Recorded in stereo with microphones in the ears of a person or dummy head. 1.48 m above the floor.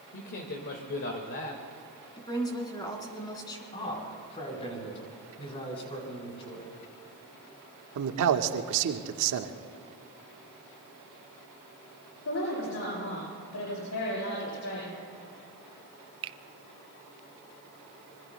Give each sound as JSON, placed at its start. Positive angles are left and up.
{"t": 0.1, "sound": "a man speaking", "side_deg": 60, "distance_m": 1.8}
{"t": 2.2, "sound": "a woman speaking", "side_deg": 20, "distance_m": 4.0}
{"t": 3.7, "sound": "a man speaking", "side_deg": 30, "distance_m": 4.0}
{"t": 8.0, "sound": "a man speaking", "side_deg": -60, "distance_m": 1.2}
{"t": 12.2, "sound": "a woman speaking", "side_deg": 85, "distance_m": 8.0}
{"t": 16.2, "sound": "a finger snap", "side_deg": -30, "distance_m": 0.5}